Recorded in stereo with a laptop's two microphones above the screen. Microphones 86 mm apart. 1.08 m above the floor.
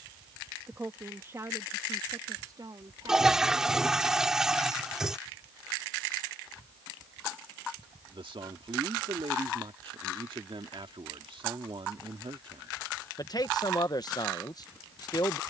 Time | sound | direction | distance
0.7 | a woman speaking | 25° right (ahead or behind) | ?
3.1 | a toilet flushing | 5° right (ahead or behind) | ?
8.1 | a man speaking | 85° right | ?
13.2 | a man speaking | 50° left (ahead or behind) | ?